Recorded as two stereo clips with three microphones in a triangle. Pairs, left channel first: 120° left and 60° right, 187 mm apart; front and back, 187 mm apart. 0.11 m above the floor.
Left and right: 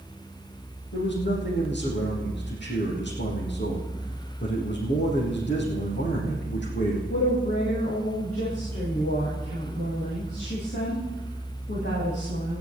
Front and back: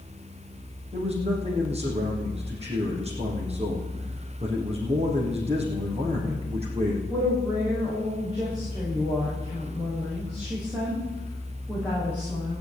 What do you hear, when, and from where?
0.9 s a man speaking: 125° left, 5 m
7.1 s a woman speaking: 100° left, 7.5 m